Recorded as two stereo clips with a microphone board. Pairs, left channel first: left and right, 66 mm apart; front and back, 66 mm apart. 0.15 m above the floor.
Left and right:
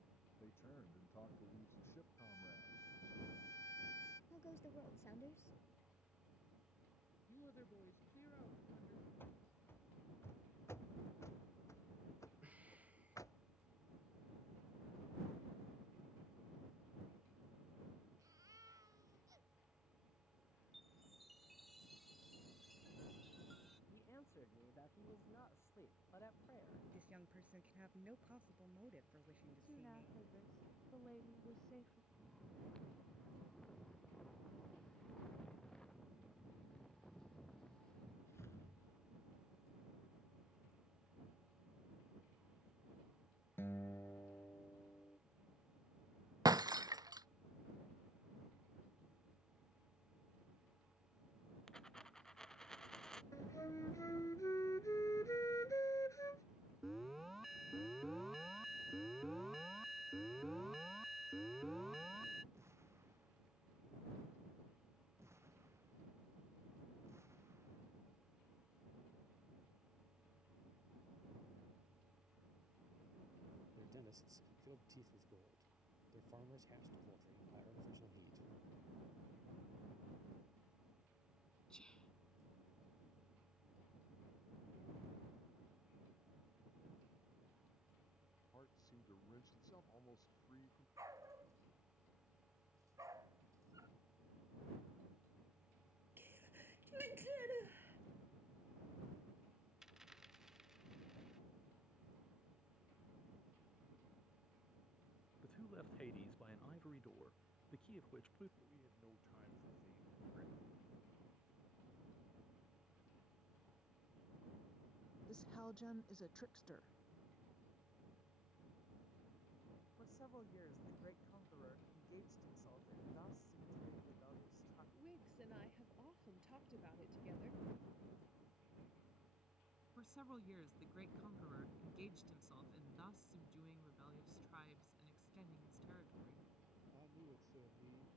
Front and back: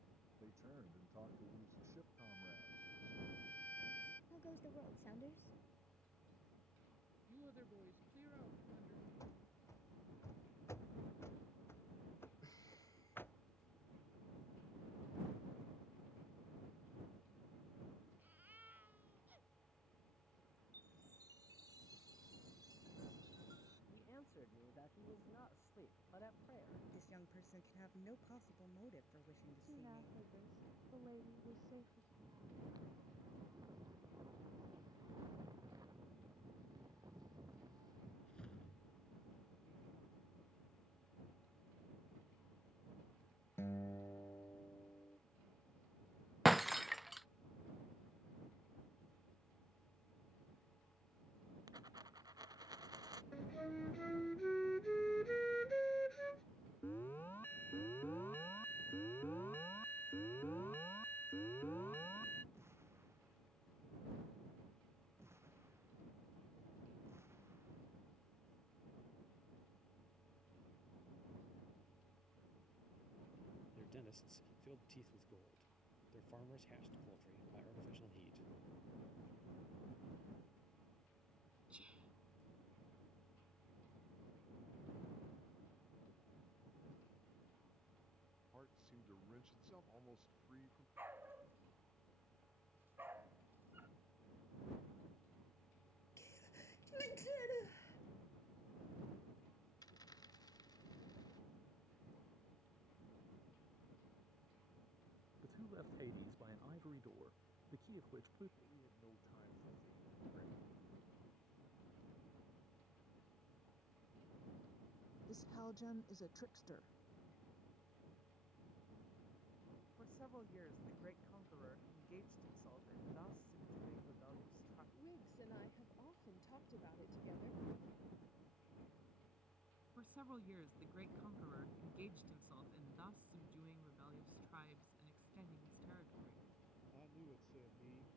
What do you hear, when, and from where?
0.4 s a man speaking: 140° left; by 3.2 s 135° left
2.2 s a violin: 65° left
4.3 s a woman speaking: 50° left
7.3 s a woman speaking: 130° left
9.2 s running footsteps: 35° left; by 13.4 s 60° left
12.4 s breathing: 20° right
18.2 s a baby crying: 115° right
20.7 s a chime: straight behind
23.9 s a man speaking: 45° left
26.9 s a woman speaking: 25° right
29.6 s a woman speaking: 170° left
32.1 s snoring: 170° left
38.2 s a whoosh: 70° left
43.6 s a guitar: 40° left
46.5 s breaking glass: 90° right
51.7 s a dropped coin: 170° left
53.3 s a flute: 80° left
56.8 s an alarm: 5° right
62.5 s an explosion: 135° right
73.8 s a man speaking: 80° right
81.7 s whispering: 145° left
88.5 s a man speaking: 100° left
91.0 s a dog barking: 120° right
96.2 s a sneeze: 35° right
99.8 s a dropped coin: 5° right
105.4 s a man speaking: 165° left
108.6 s a man speaking: 5° right
115.3 s a woman speaking: 15° left
120.0 s a woman speaking: 70° left
124.9 s a woman speaking: 10° right
130.0 s a woman speaking: 160° right
136.9 s a man speaking: 80° right